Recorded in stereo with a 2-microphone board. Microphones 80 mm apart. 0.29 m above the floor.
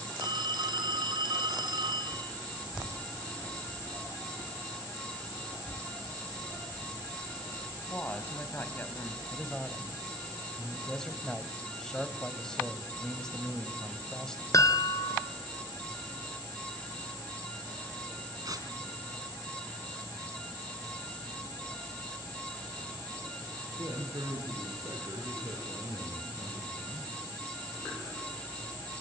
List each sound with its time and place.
0.2 s a phone ringing: 65° right (ahead or behind), 2.5 m
2.6 s a child speaking: 60° right (ahead or behind), 1.7 m
7.9 s a woman speaking: 25° left (ahead or behind), 1.9 m
9.3 s a man speaking: 10° left (ahead or behind), 1.9 m
14.5 s a chime: 45° left (ahead or behind), 1.9 m
18.4 s tearing paper: 50° right (ahead or behind), 3.5 m
23.8 s a man speaking: 45° right (ahead or behind), 5 m